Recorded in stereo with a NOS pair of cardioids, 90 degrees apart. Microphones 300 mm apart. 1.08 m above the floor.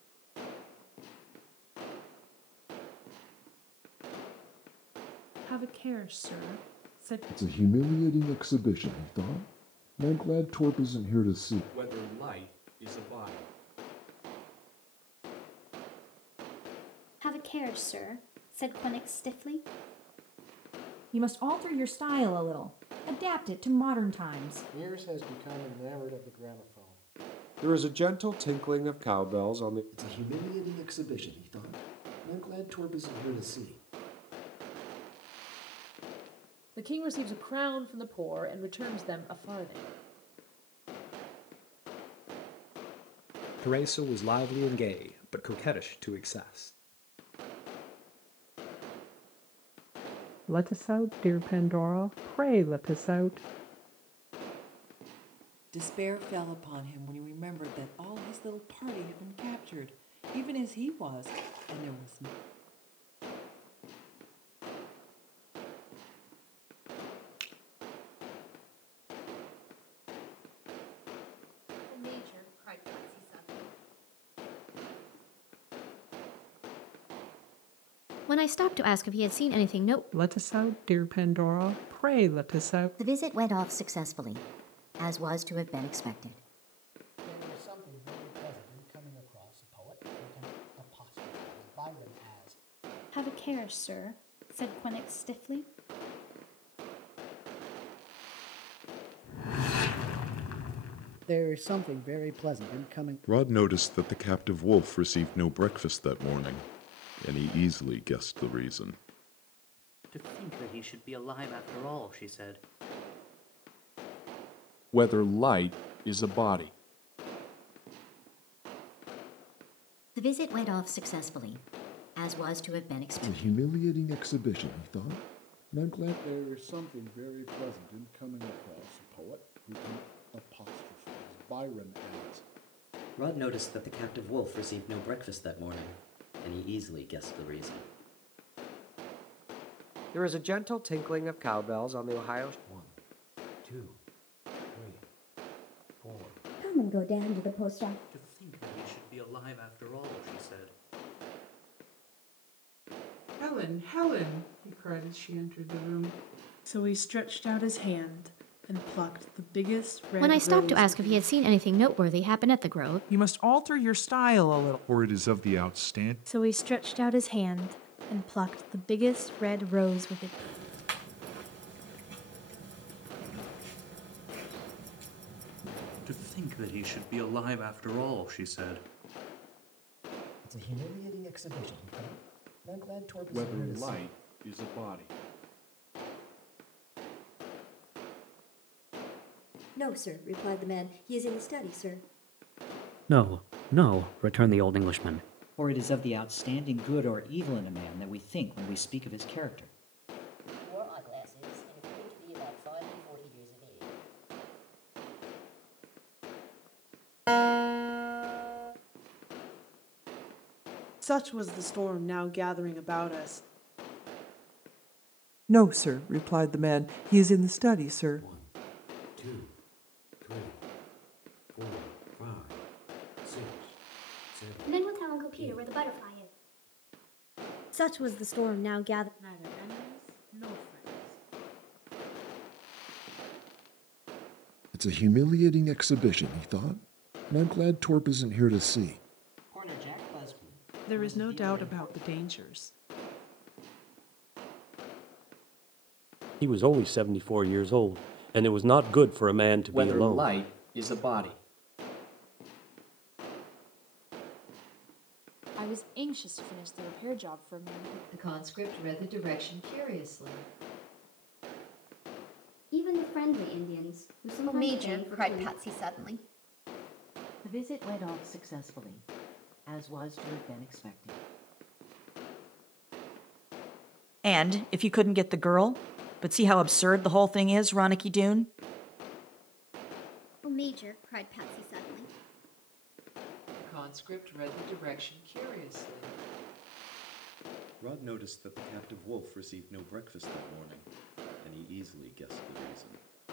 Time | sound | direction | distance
5.5 | a woman speaking | 50° right | 1.4 m
7.3 | a man speaking | 15° left | 0.9 m
11.7 | a man speaking | 40° right | 4 m
17.2 | a woman speaking | 25° left | 2.5 m
21.1 | a woman speaking | 20° right | 1.4 m
24.7 | a man speaking | 15° right | 6 m
27.6 | a man speaking | 20° right | 1.1 m
29.9 | a man speaking | 65° right | 3.5 m
36.8 | a woman speaking | 15° right | 2.5 m
43.6 | a man speaking | 35° left | 0.8 m
50.5 | a woman speaking | 5° right | 0.5 m
55.7 | a woman speaking | 25° right | 2.5 m
61.3 | crushing | 30° right | 4 m
67.4 | a finger snap | 60° right | 2.5 m
71.9 | a woman speaking | 60° right | 6 m
78.3 | a woman speaking | 50° left | 0.8 m
80.1 | a woman speaking | 60° right | 0.7 m
83.0 | a woman speaking | 10° right | 1.3 m
87.3 | a man speaking | 15° right | 7 m
93.1 | a woman speaking | 25° left | 1.7 m
99.2 | a whoosh | 60° left | 3 m
101.3 | a man speaking | 25° right | 0.5 m
103.3 | a man speaking | 45° left | 0.6 m
110.1 | a man speaking | 5° left | 2.5 m
114.9 | a man speaking | 15° left | 0.8 m
120.2 | a woman speaking | 50° left | 1.7 m
123.2 | a man speaking | 40° left | 0.7 m
126.2 | a man speaking | 25° right | 1.5 m
133.2 | a man speaking | 50° left | 2.5 m
140.1 | a man speaking | 5° right | 1.1 m
142.7 | a man speaking | 5° right | 4 m
146.6 | a woman speaking | 25° left | 1.6 m
148.1 | a man speaking | 60° left | 3.5 m
153.4 | a woman speaking | 70° right | 3 m
156.7 | a woman speaking | 40° left | 1.7 m
160.2 | a woman speaking | 60° right | 0.8 m
163.1 | a woman speaking | 60° left | 0.6 m
164.9 | a man speaking | 65° right | 0.7 m
166.3 | a woman speaking | straight ahead | 0.9 m
170.4 | ticking | 35° right | 5 m
176.1 | a man speaking | 55° right | 1.9 m
180.4 | a man speaking | 10° right | 5.5 m
183.3 | a man speaking | 5° right | 1.7 m
189.8 | a woman speaking | 30° left | 3.5 m
193.1 | a man speaking | 45° right | 0.5 m
195.6 | a man speaking | 20° left | 1.8 m
200.6 | a woman speaking | 20° right | 6.5 m
207.3 | a guitar | 5° right | 3 m
211.0 | a woman speaking | straight ahead | 1.7 m
215.5 | a woman speaking | 10° right | 0.9 m
218.2 | a man speaking | 50° left | 4 m
224.6 | a woman speaking | 50° right | 4 m
227.7 | a woman speaking | 40° left | 1.1 m
229.2 | a woman speaking | 40° right | 5.5 m
234.7 | a man speaking | 35° right | 0.6 m
239.5 | a man speaking | 15° right | 7 m
240.9 | a woman speaking | 60° left | 0.9 m
246.4 | a man speaking | 15° right | 0.5 m
249.7 | a man speaking | 15° right | 5 m
255.6 | a woman speaking | 15° right | 1.4 m
258.1 | a woman speaking | 60° right | 4.5 m
262.7 | a woman speaking | 65° left | 3 m
264.5 | a woman speaking | straight ahead | 5 m
267.4 | a woman speaking | 5° left | 1.9 m
274.2 | a man speaking | straight ahead | 0.8 m
280.4 | a woman speaking | 35° left | 1.8 m
283.6 | a woman speaking | 65° right | 5.5 m
287.8 | a man speaking | 40° right | 2.5 m